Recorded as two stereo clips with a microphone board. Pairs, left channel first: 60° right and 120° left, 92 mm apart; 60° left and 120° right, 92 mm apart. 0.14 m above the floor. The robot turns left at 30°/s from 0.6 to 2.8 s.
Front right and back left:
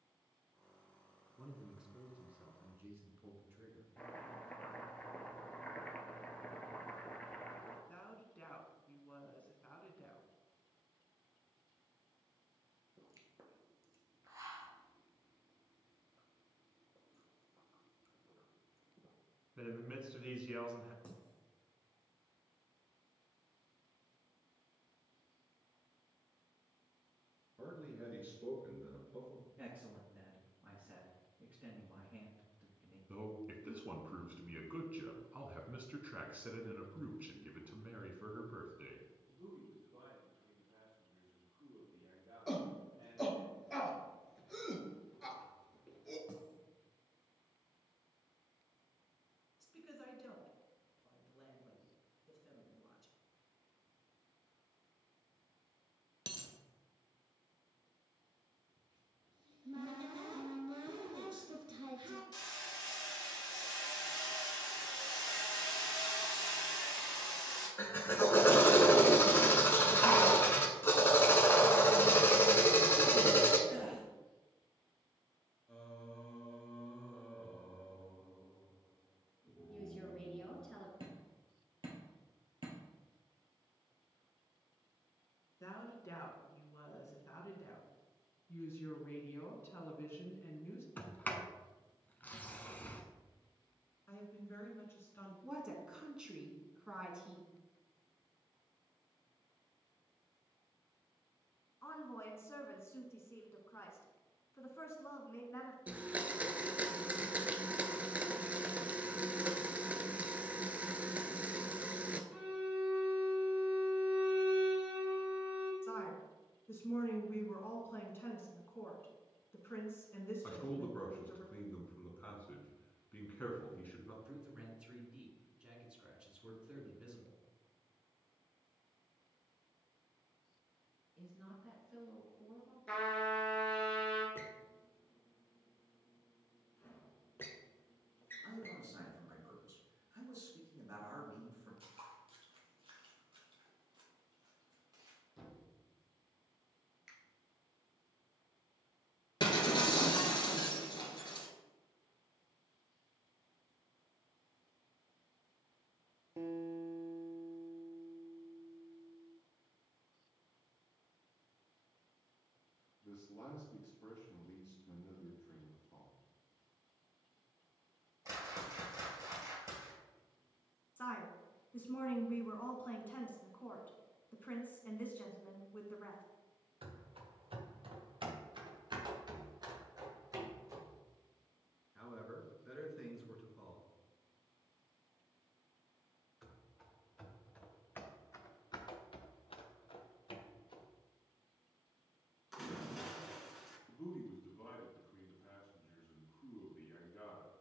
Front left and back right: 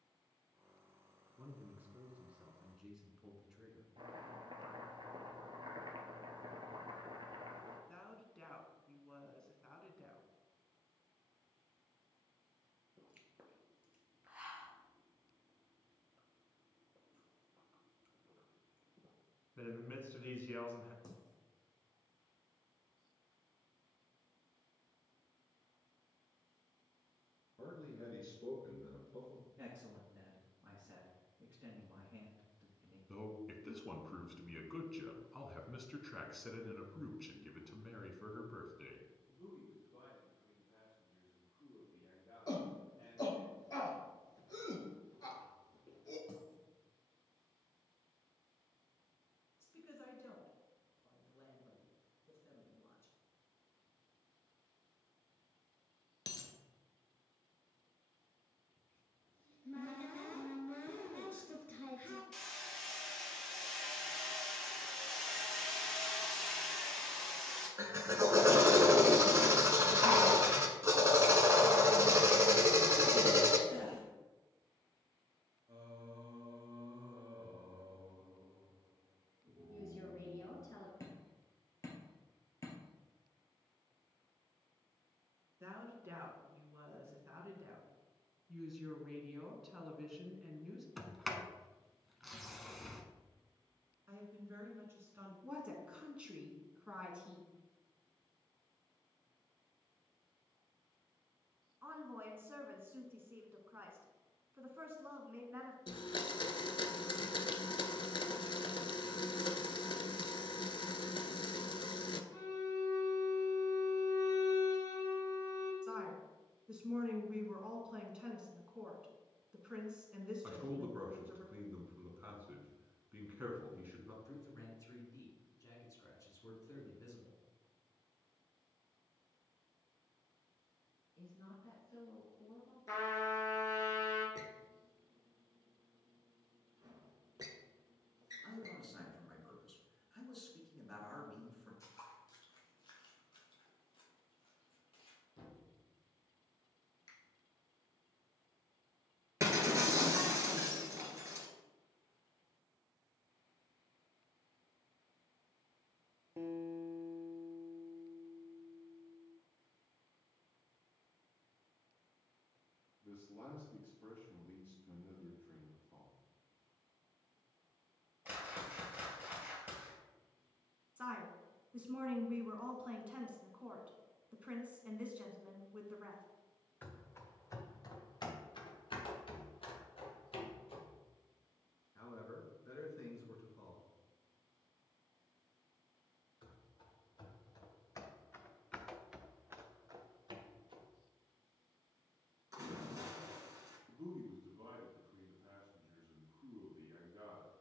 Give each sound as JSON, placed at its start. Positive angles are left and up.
{"t": 1.4, "sound": "a man speaking", "azimuth_deg": -155, "distance_m": 1.2}
{"t": 4.0, "sound": "chopping", "azimuth_deg": -135, "distance_m": 1.1}
{"t": 7.9, "sound": "a woman speaking", "azimuth_deg": -10, "distance_m": 1.1}
{"t": 13.0, "sound": "a pop", "azimuth_deg": 165, "distance_m": 1.3}
{"t": 19.6, "sound": "a man speaking", "azimuth_deg": 65, "distance_m": 1.1}
{"t": 21.0, "sound": "a dropped coin", "azimuth_deg": 15, "distance_m": 1.8}
{"t": 27.6, "sound": "a man speaking", "azimuth_deg": 60, "distance_m": 1.9}
{"t": 29.6, "sound": "a man speaking", "azimuth_deg": 180, "distance_m": 1.8}
{"t": 33.1, "sound": "a man speaking", "azimuth_deg": 150, "distance_m": 1.1}
{"t": 39.3, "sound": "a man speaking", "azimuth_deg": 105, "distance_m": 3.0}
{"t": 42.5, "sound": "a shout", "azimuth_deg": 30, "distance_m": 1.9}
{"t": 46.3, "sound": "a dropped coin", "azimuth_deg": 65, "distance_m": 3.0}
{"t": 49.6, "sound": "a woman speaking", "azimuth_deg": 30, "distance_m": 1.6}
{"t": 56.3, "sound": "a dropped coin", "azimuth_deg": 95, "distance_m": 0.8}
{"t": 58.8, "sound": "a cupboard door", "azimuth_deg": 125, "distance_m": 1.3}
{"t": 62.3, "sound": "hammering", "azimuth_deg": -25, "distance_m": 2.5}
{"t": 67.8, "sound": "a drill", "azimuth_deg": -100, "distance_m": 0.8}
{"t": 73.7, "sound": "a gasp", "azimuth_deg": 40, "distance_m": 3.0}
{"t": 75.7, "sound": "singing", "azimuth_deg": -140, "distance_m": 1.1}
{"t": 79.7, "sound": "a woman speaking", "azimuth_deg": 20, "distance_m": 1.9}
{"t": 81.0, "sound": "hammering", "azimuth_deg": 110, "distance_m": 1.7}
{"t": 85.6, "sound": "a woman speaking", "azimuth_deg": -80, "distance_m": 1.6}
{"t": 88.5, "sound": "a woman speaking", "azimuth_deg": -35, "distance_m": 1.3}
{"t": 91.0, "sound": "a sliding door", "azimuth_deg": -30, "distance_m": 0.9}
{"t": 94.1, "sound": "a woman speaking", "azimuth_deg": -90, "distance_m": 1.9}
{"t": 95.4, "sound": "a woman speaking", "azimuth_deg": -175, "distance_m": 1.5}
{"t": 101.8, "sound": "a woman speaking", "azimuth_deg": -85, "distance_m": 1.1}
{"t": 105.9, "sound": "a blender", "azimuth_deg": 50, "distance_m": 0.5}
{"t": 112.3, "sound": "a violin", "azimuth_deg": 45, "distance_m": 2.5}
{"t": 115.8, "sound": "a woman speaking", "azimuth_deg": -55, "distance_m": 1.5}
{"t": 120.4, "sound": "a man speaking", "azimuth_deg": -95, "distance_m": 1.3}
{"t": 124.2, "sound": "a man speaking", "azimuth_deg": 50, "distance_m": 2.0}
{"t": 131.2, "sound": "a woman speaking", "azimuth_deg": 40, "distance_m": 1.9}
{"t": 132.9, "sound": "a trumpet", "azimuth_deg": 15, "distance_m": 2.0}
{"t": 134.3, "sound": "a squeak", "azimuth_deg": -110, "distance_m": 0.9}
{"t": 138.4, "sound": "a man speaking", "azimuth_deg": 145, "distance_m": 2.0}
{"t": 141.8, "sound": "footsteps", "azimuth_deg": 115, "distance_m": 2.5}
{"t": 145.4, "sound": "a thud", "azimuth_deg": 30, "distance_m": 2.0}
{"t": 147.1, "sound": "a finger snap", "azimuth_deg": 35, "distance_m": 2.0}
{"t": 149.4, "sound": "breaking glass", "azimuth_deg": -70, "distance_m": 1.4}
{"t": 156.4, "sound": "a guitar", "azimuth_deg": 175, "distance_m": 0.5}
{"t": 163.0, "sound": "a man speaking", "azimuth_deg": -5, "distance_m": 3.0}
{"t": 168.2, "sound": "a whoosh", "azimuth_deg": 170, "distance_m": 2.0}
{"t": 171.0, "sound": "a woman speaking", "azimuth_deg": -80, "distance_m": 1.0}
{"t": 176.8, "sound": "running footsteps", "azimuth_deg": 130, "distance_m": 1.5}
{"t": 181.9, "sound": "a man speaking", "azimuth_deg": 30, "distance_m": 1.7}
{"t": 186.4, "sound": "running footsteps", "azimuth_deg": 30, "distance_m": 2.0}
{"t": 192.5, "sound": "a splash", "azimuth_deg": -150, "distance_m": 1.6}
{"t": 193.9, "sound": "a man speaking", "azimuth_deg": -135, "distance_m": 2.5}